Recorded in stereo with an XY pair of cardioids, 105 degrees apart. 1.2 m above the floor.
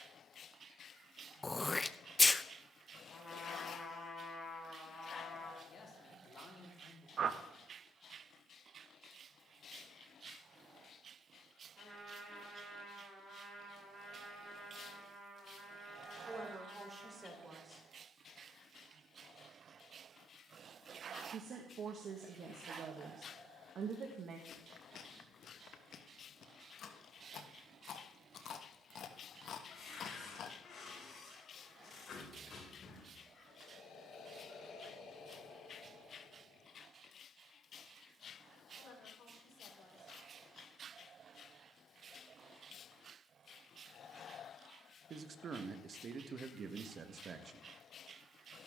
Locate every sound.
1.4 s throat clearing: 15° left, 0.5 m
3.1 s a trumpet: 20° left, 4 m
5.7 s a man speaking: 35° left, 3.5 m
7.2 s a whoosh: 50° right, 0.9 m
11.8 s a trumpet: 25° right, 8 m
16.3 s a woman speaking: 20° right, 3.5 m
21.3 s a woman speaking: 60° right, 1.5 m
24.5 s chewing: 60° left, 1.4 m
29.7 s a cupboard door: 45° left, 5.5 m
33.5 s breathing: 60° left, 5.5 m
38.8 s a woman speaking: 55° left, 4 m
45.1 s a man speaking: 50° right, 1.2 m